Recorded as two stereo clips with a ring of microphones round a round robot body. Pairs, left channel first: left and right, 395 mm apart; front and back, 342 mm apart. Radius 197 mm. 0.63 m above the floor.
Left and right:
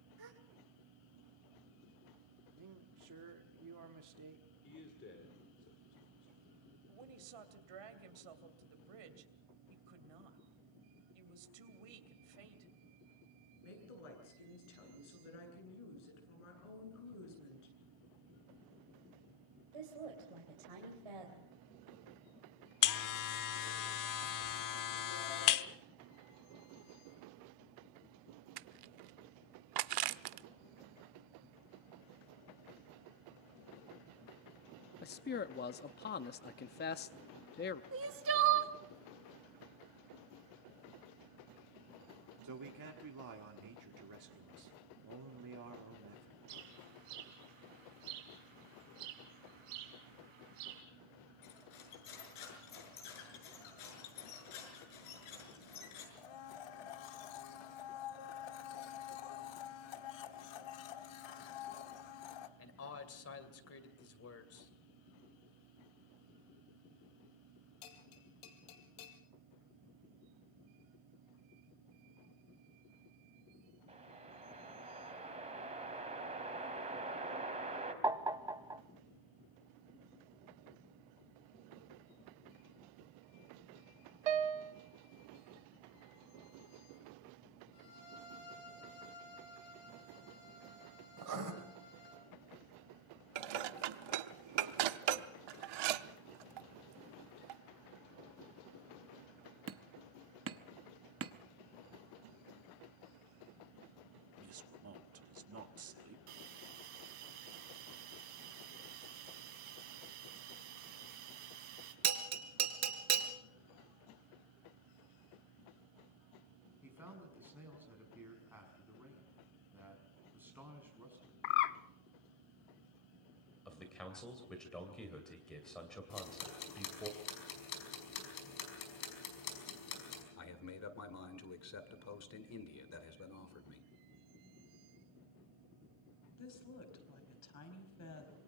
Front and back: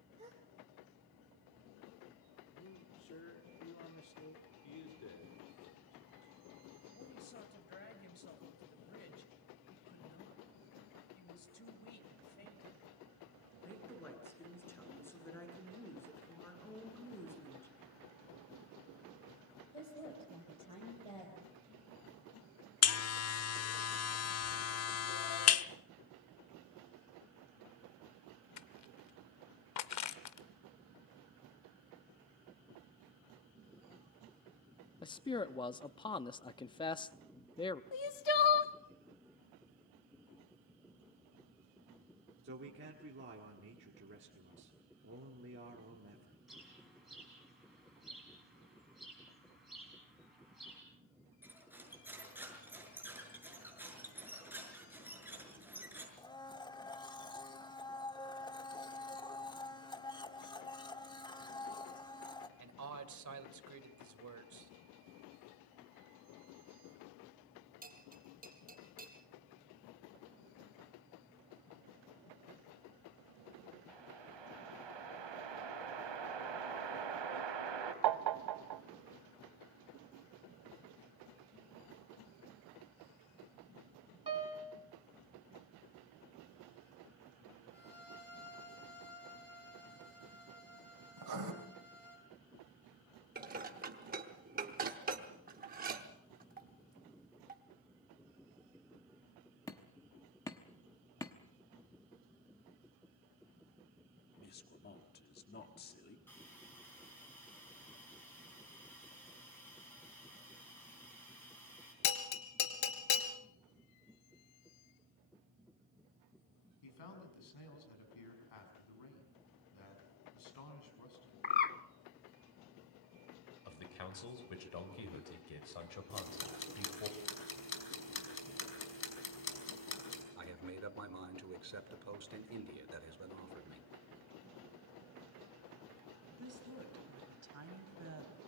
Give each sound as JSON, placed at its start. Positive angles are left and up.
{"t": 0.2, "sound": "a gasp", "azimuth_deg": -110, "distance_m": 1.8}
{"t": 2.5, "sound": "a man speaking", "azimuth_deg": -50, "distance_m": 1.1}
{"t": 4.6, "sound": "a man speaking", "azimuth_deg": 30, "distance_m": 2.5}
{"t": 6.9, "sound": "a woman speaking", "azimuth_deg": -65, "distance_m": 2.5}
{"t": 13.6, "sound": "a woman speaking", "azimuth_deg": 85, "distance_m": 9.0}
{"t": 19.7, "sound": "a woman speaking", "azimuth_deg": -75, "distance_m": 3.5}
{"t": 22.8, "sound": "a buzzer", "azimuth_deg": 45, "distance_m": 1.1}
{"t": 28.6, "sound": "crushing", "azimuth_deg": -50, "distance_m": 0.6}
{"t": 35.0, "sound": "a man speaking", "azimuth_deg": 60, "distance_m": 0.5}
{"t": 37.9, "sound": "crying", "azimuth_deg": -30, "distance_m": 0.7}
{"t": 42.4, "sound": "a man speaking", "azimuth_deg": -125, "distance_m": 1.5}
{"t": 46.5, "sound": "a bird", "azimuth_deg": -90, "distance_m": 5.5}
{"t": 51.4, "sound": "cutlery clinking", "azimuth_deg": 95, "distance_m": 6.5}
{"t": 56.2, "sound": "a blender", "azimuth_deg": 75, "distance_m": 1.5}
{"t": 62.6, "sound": "a man speaking", "azimuth_deg": 145, "distance_m": 2.5}
{"t": 67.8, "sound": "a bell", "azimuth_deg": 115, "distance_m": 3.0}
{"t": 73.9, "sound": "a whoosh", "azimuth_deg": -165, "distance_m": 2.5}
{"t": 78.0, "sound": "tapping", "azimuth_deg": -170, "distance_m": 0.8}
{"t": 84.3, "sound": "a piano", "azimuth_deg": -105, "distance_m": 0.9}
{"t": 87.7, "sound": "a violin", "azimuth_deg": 60, "distance_m": 6.5}
{"t": 91.2, "sound": "writing", "azimuth_deg": -135, "distance_m": 3.0}
{"t": 93.3, "sound": "dishes clattering", "azimuth_deg": -110, "distance_m": 0.9}
{"t": 99.7, "sound": "hammering", "azimuth_deg": -75, "distance_m": 1.0}
{"t": 104.4, "sound": "a man speaking", "azimuth_deg": -55, "distance_m": 1.6}
{"t": 106.3, "sound": "a hiss", "azimuth_deg": -85, "distance_m": 4.5}
{"t": 112.0, "sound": "a bell", "azimuth_deg": -40, "distance_m": 1.6}
{"t": 116.8, "sound": "a man speaking", "azimuth_deg": -5, "distance_m": 6.0}
{"t": 121.4, "sound": "a bird", "azimuth_deg": 65, "distance_m": 0.7}
{"t": 123.7, "sound": "a man speaking", "azimuth_deg": 0, "distance_m": 2.5}
{"t": 126.1, "sound": "ticking", "azimuth_deg": 50, "distance_m": 5.5}
{"t": 130.4, "sound": "a man speaking", "azimuth_deg": 140, "distance_m": 2.5}
{"t": 136.4, "sound": "a woman speaking", "azimuth_deg": 140, "distance_m": 5.0}